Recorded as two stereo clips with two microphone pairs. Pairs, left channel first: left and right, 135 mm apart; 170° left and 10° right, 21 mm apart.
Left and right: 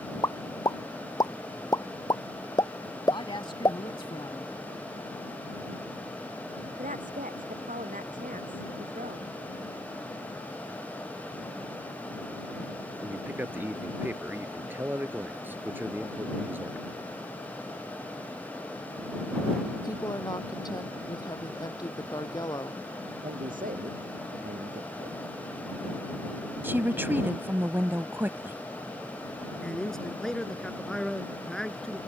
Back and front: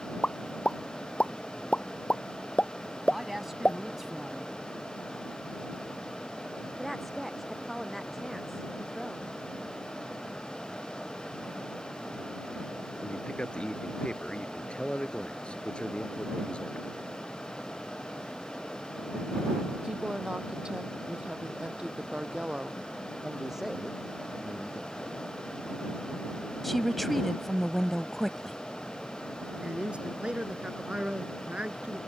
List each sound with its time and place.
0.2 s a pop: 155° left
3.1 s a woman speaking: 60° left
6.8 s a woman speaking: 105° right
13.0 s a man speaking: 165° right
19.8 s a woman speaking: 30° left
23.2 s a man speaking: 85° right
26.6 s a woman speaking: 120° right
29.6 s a man speaking: 5° left